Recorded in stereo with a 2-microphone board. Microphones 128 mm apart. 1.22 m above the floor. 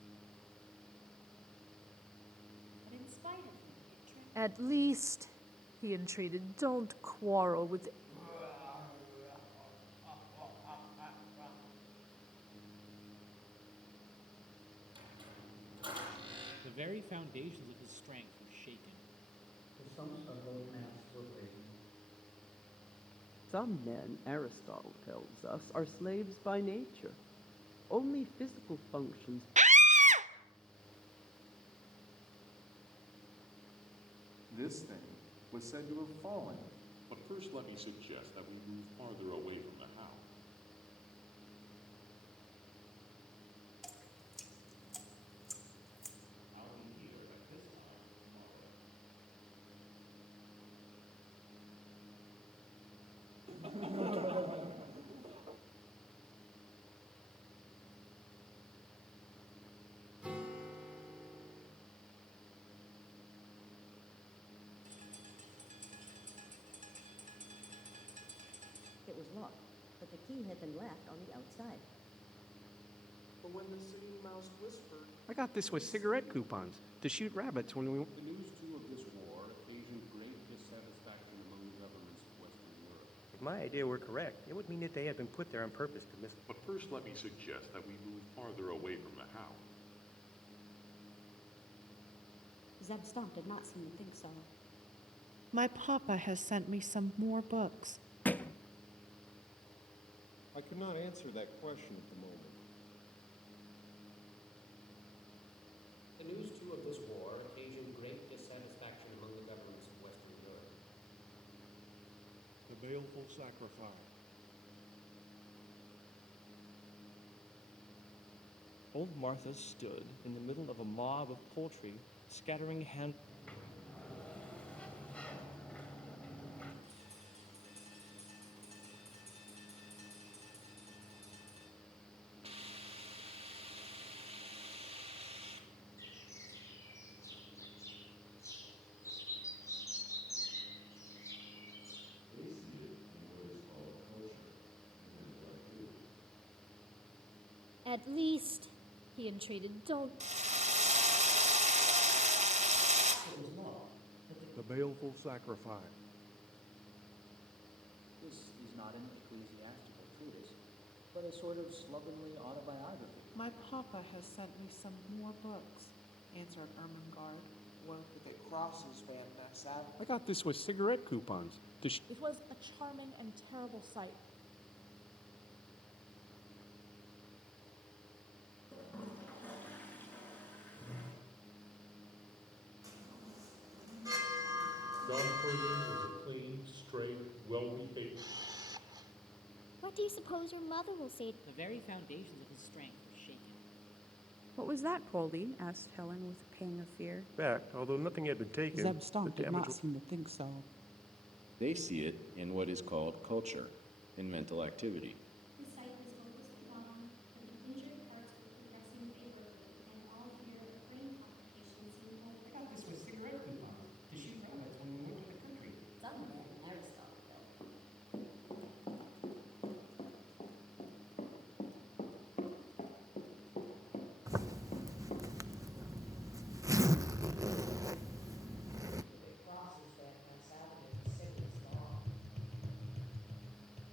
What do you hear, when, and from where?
2.9 s a woman speaking: 80° right, 3 m
4.3 s a woman speaking: 25° right (ahead or behind), 0.5 m
8.0 s laughter: 10° right (ahead or behind), 6.5 m
14.9 s a squeak: 40° right (ahead or behind), 9.5 m
16.6 s a man speaking: 70° right (ahead or behind), 1.4 m
19.8 s a man speaking: 20° left (ahead or behind), 6 m
23.5 s a woman speaking: 10° left (ahead or behind), 0.5 m
29.6 s a scream: 70° right (ahead or behind), 0.6 m
34.5 s a man speaking: 25° right (ahead or behind), 3 m
37.1 s a man speaking: 50° right (ahead or behind), 3 m
43.8 s dripping: centre (ahead or behind), 3 m
46.5 s a man speaking: 90° right, 6 m
53.5 s laughter: 50° right (ahead or behind), 1.0 m
60.2 s a guitar: 10° right (ahead or behind), 3.5 m
64.8 s a bird: 80° right, 3 m
69.1 s a woman speaking: centre (ahead or behind), 1.7 m
73.4 s a woman speaking: 30° left (ahead or behind), 5 m
75.3 s a man speaking: 5° right (ahead or behind), 0.6 m
78.2 s a man speaking: 45° right (ahead or behind), 2.5 m
83.3 s a man speaking: 20° left (ahead or behind), 0.9 m
86.5 s a man speaking: 10° left (ahead or behind), 3 m
92.8 s a woman speaking: 50° left (ahead or behind), 2 m
95.5 s a woman speaking: 75° right (ahead or behind), 0.7 m
98.2 s a thud: 10° left (ahead or behind), 0.6 m
100.5 s a man speaking: 65° left (ahead or behind), 1.6 m
106.2 s a man speaking: 50° left (ahead or behind), 5.5 m
112.7 s a man speaking: 70° right (ahead or behind), 1.2 m
118.9 s a man speaking: 60° left (ahead or behind), 0.9 m
123.2 s a sliding door: 10° left (ahead or behind), 4.5 m
126.8 s a bird: 55° right (ahead or behind), 9.5 m
132.4 s a hiss: 50° right (ahead or behind), 3 m
136.0 s a bird: 20° left (ahead or behind), 9 m
142.3 s a man speaking: 30° right (ahead or behind), 8 m
147.8 s a woman speaking: 45° right (ahead or behind), 0.9 m
150.2 s a drill: 65° right (ahead or behind), 3 m
153.2 s a woman speaking: 75° right (ahead or behind), 7 m
154.6 s a man speaking: 20° right (ahead or behind), 0.7 m
158.2 s a man speaking: 45° right (ahead or behind), 2.5 m
163.3 s a woman speaking: 45° left (ahead or behind), 1.9 m
168.2 s a woman speaking: 55° left (ahead or behind), 2.5 m
170.0 s a man speaking: 45° left (ahead or behind), 0.7 m
172.1 s a woman speaking: 35° right (ahead or behind), 1.5 m
178.7 s a toilet flushing: 15° left (ahead or behind), 6 m
182.8 s a chime: 30° right (ahead or behind), 8 m
185.1 s a man speaking: 35° right (ahead or behind), 5.5 m
188.2 s a camera shutter: 30° right (ahead or behind), 1.1 m
189.8 s a woman speaking: 45° left (ahead or behind), 0.7 m
191.4 s a man speaking: 80° left, 1.9 m
194.6 s a woman speaking: 20° right (ahead or behind), 0.6 m
197.4 s a man speaking: 20° right (ahead or behind), 0.9 m
198.7 s a woman speaking: 55° right (ahead or behind), 0.9 m
201.6 s a man speaking: 60° right (ahead or behind), 1.5 m
205.6 s a woman speaking: 55° right (ahead or behind), 10 m
212.4 s a man speaking: 85° right, 8.5 m
216.0 s a woman speaking: 35° right (ahead or behind), 9.5 m
217.6 s running footsteps: 35° left (ahead or behind), 5.5 m; by 225.3 s 60° left (ahead or behind), 4.5 m
224.3 s a zipper: 25° right (ahead or behind), 1.0 m
229.1 s a woman speaking: 75° left (ahead or behind), 5 m
230.9 s tapping: 60° right (ahead or behind), 5 m